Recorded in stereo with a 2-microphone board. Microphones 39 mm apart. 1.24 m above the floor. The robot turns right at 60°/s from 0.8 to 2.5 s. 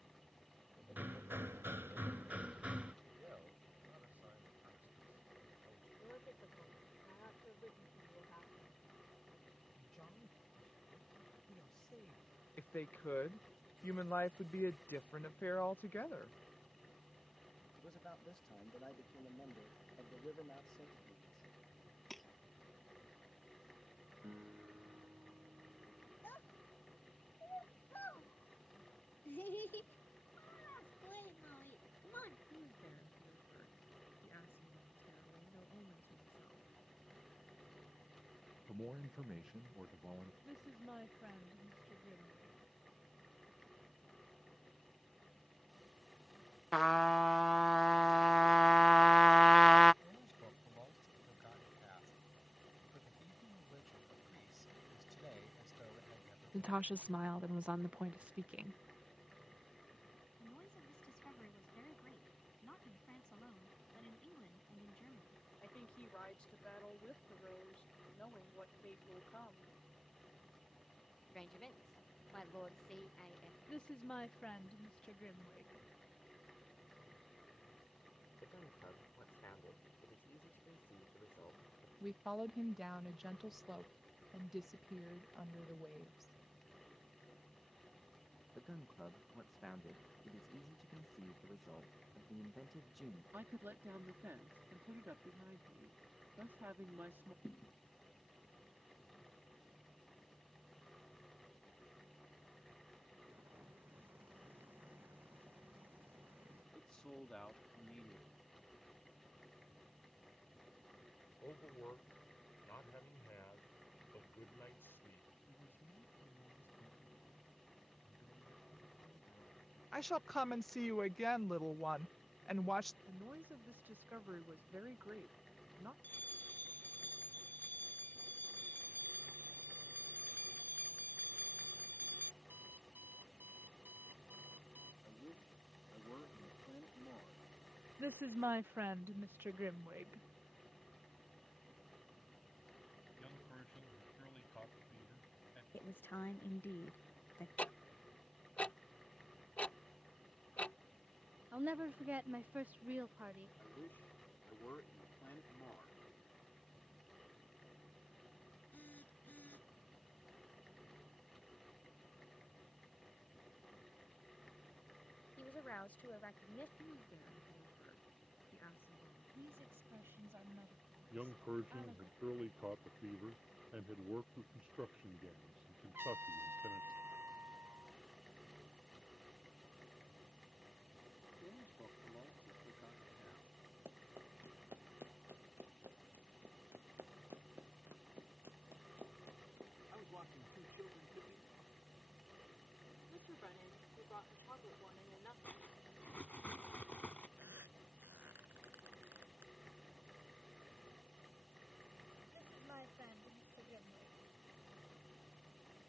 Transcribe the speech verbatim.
If they could, human life would be a different affair altogether. It was about this time that I became a member of the Rivermouth Symphony. Wait, Molly. Come on. He was there in Petersburg. He asked me momentarily, though only to himself. For more information or to volunteer... This is my friend, Mister Grimley. Homer's book promotes the forgotten past, but the heathen religion of Greece is today as though it had never been. Natasha smiled and was on the point of speaking. The noise of this discovery was very great, not in France alone, but in England and in Germany. I think he rides to battle with the rose, knowing what fate will come. Strange events. My Lord C A F. This is my friend, Mister Grimwig. The gun club once founded, it is easy to conceive the result. We followed him down a gentle slope and disappeared under the waves. The gun club once founded, it is easy to conceive the result of the inventive genius. I could let down the fence and put it up behind me, thus having my small... It sold out immediately. Overworked, not having had a good night's sleep. I shall come and see you again, little one, and watch. The noise of this discovery was very great. Not. I wish I were on the planet Mars. This is my friend, Mister Grimwig. Young Pershing had surely caught the fever. It was time indeed. That I'll never forget my first real party. I wish I were in the planet Mars. He was aroused to a recognition of there in Petersburg. He asked me why. These expressions are metaphors. Young Pershing had surely caught the fever and had worked with construction gangs in Kentucky and Tennessee. I was watching two children cooking. Mister Brennan, who brought the chocolate one and another. This is my friend, Mister Grimley.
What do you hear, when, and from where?
1.0 s hammering: 130° right; by 3.0 s 35° right
3.0 s a man speaking: 45° right (ahead or behind)
6.0 s a woman speaking: 55° left (ahead or behind)
9.8 s a man speaking: 15° left (ahead or behind)
12.6 s a woman speaking: 55° left (ahead or behind)
17.8 s a man speaking: 20° left (ahead or behind)
22.1 s breaking glass: 5° left (ahead or behind)
24.2 s a guitar: 80° right
26.2 s a child speaking: 60° left (ahead or behind)
32.5 s a woman speaking: 75° left (ahead or behind)
38.7 s a man speaking: 15° right (ahead or behind)
40.4 s a woman speaking: 10° right (ahead or behind)
46.7 s a trumpet: 15° left (ahead or behind)
50.0 s a man speaking: 5° left (ahead or behind)
56.5 s a woman speaking: 35° right (ahead or behind)
60.4 s a woman speaking: 20° left (ahead or behind)
65.6 s a woman speaking: 30° left (ahead or behind)
71.3 s a woman speaking: 15° left (ahead or behind)
73.7 s a woman speaking: 25° left (ahead or behind)
78.4 s a man speaking: 70° left (ahead or behind)
82.0 s a woman speaking: 5° right (ahead or behind)
88.5 s a man speaking: centre (ahead or behind)
93.3 s a woman speaking: 70° right (ahead or behind)
97.4 s a thud: 55° left (ahead or behind)
103.3 s boiling: 65° right (ahead or behind)
106.8 s a man speaking: 25° left (ahead or behind)
111.4 s a man speaking: 70° left (ahead or behind)
115.5 s a man speaking: 80° left
119.9 s a woman speaking: 10° left (ahead or behind)
123.1 s a woman speaking: 60° right (ahead or behind)
126.0 s a bell: 60° left (ahead or behind)
132.4 s an alarm clock: 60° right (ahead or behind)
135.0 s a man speaking: 75° left (ahead or behind)
138.0 s a woman speaking: 70° right (ahead or behind)
143.2 s a man speaking: 15° left (ahead or behind)
145.7 s a woman speaking: 65° left (ahead or behind)
147.6 s ticking: 40° left (ahead or behind)
151.5 s a woman speaking: 40° right (ahead or behind)
153.6 s a man speaking: 55° left (ahead or behind)
158.7 s a phone buzzing: 50° left (ahead or behind)
165.4 s a woman speaking: 40° left (ahead or behind)
166.8 s a woman speaking: 75° left (ahead or behind)
169.3 s a woman speaking: 85° right
171.1 s a man speaking: 25° right (ahead or behind)
175.9 s a trumpet: 80° right
181.4 s a man speaking: 45° left (ahead or behind)
183.8 s running footsteps: 85° right; by 189.7 s 70° right (ahead or behind)
189.9 s a man speaking: 65° right (ahead or behind)
193.1 s a woman speaking: 45° left (ahead or behind)
195.4 s cutlery clinking: 40° left (ahead or behind)
197.4 s a squeak: 75° right (ahead or behind)
202.3 s a woman speaking: 75° right (ahead or behind)